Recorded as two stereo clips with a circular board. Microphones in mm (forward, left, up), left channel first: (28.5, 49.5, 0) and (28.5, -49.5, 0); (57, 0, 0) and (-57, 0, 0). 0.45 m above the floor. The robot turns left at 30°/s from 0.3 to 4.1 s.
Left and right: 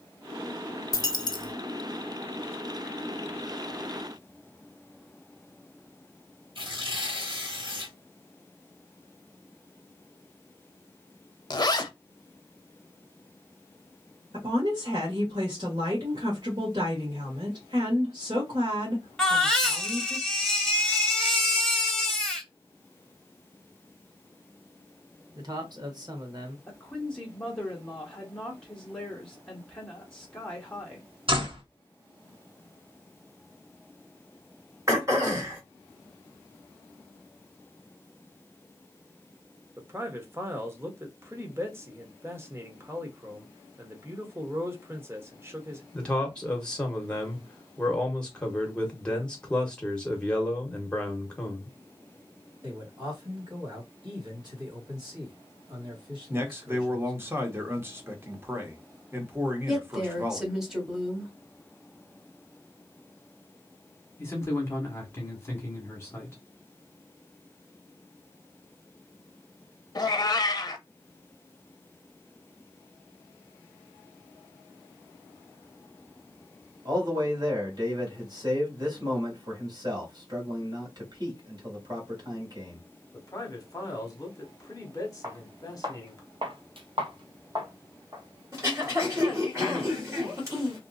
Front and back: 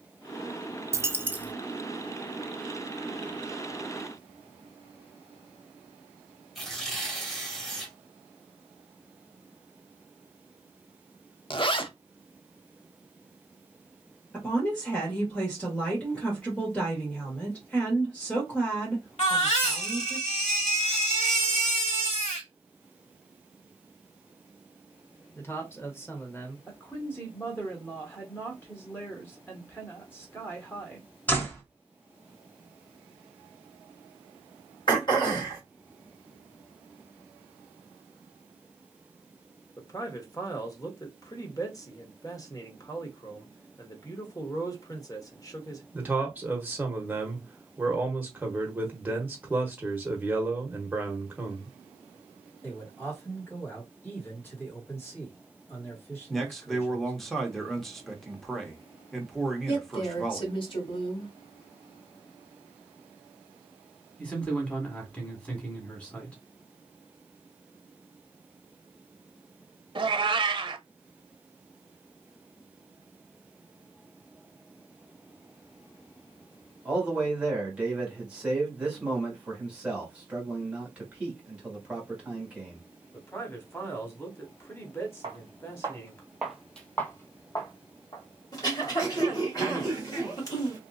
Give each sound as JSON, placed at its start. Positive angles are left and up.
{"t": 0.9, "sound": "a dropped coin", "azimuth_deg": 120, "distance_m": 0.5}
{"t": 6.5, "sound": "tearing paper", "azimuth_deg": -90, "distance_m": 2.0}
{"t": 11.5, "sound": "a zipper", "azimuth_deg": 40, "distance_m": 0.5}
{"t": 14.3, "sound": "a woman speaking", "azimuth_deg": -80, "distance_m": 1.5}
{"t": 19.2, "sound": "a baby crying", "azimuth_deg": 5, "distance_m": 1.1}
{"t": 25.4, "sound": "a man speaking", "azimuth_deg": -65, "distance_m": 1.1}
{"t": 26.7, "sound": "a woman speaking", "azimuth_deg": 30, "distance_m": 1.2}
{"t": 31.3, "sound": "a door slam", "azimuth_deg": -75, "distance_m": 1.6}
{"t": 34.9, "sound": "throat clearing", "azimuth_deg": -35, "distance_m": 2.0}
{"t": 39.8, "sound": "a man speaking", "azimuth_deg": -40, "distance_m": 0.9}
{"t": 45.9, "sound": "a man speaking", "azimuth_deg": 145, "distance_m": 1.0}
{"t": 52.6, "sound": "a man speaking", "azimuth_deg": -70, "distance_m": 2.0}
{"t": 56.3, "sound": "a man speaking", "azimuth_deg": -85, "distance_m": 0.9}
{"t": 59.7, "sound": "a woman speaking", "azimuth_deg": -10, "distance_m": 1.5}
{"t": 64.2, "sound": "a man speaking", "azimuth_deg": 65, "distance_m": 1.4}
{"t": 70.0, "sound": "a cat meowing", "azimuth_deg": 135, "distance_m": 0.6}
{"t": 76.8, "sound": "a man speaking", "azimuth_deg": -105, "distance_m": 1.9}
{"t": 83.1, "sound": "a man speaking", "azimuth_deg": 55, "distance_m": 1.2}
{"t": 85.2, "sound": "footsteps", "azimuth_deg": -145, "distance_m": 1.0}
{"t": 88.5, "sound": "throat clearing", "azimuth_deg": -40, "distance_m": 1.7}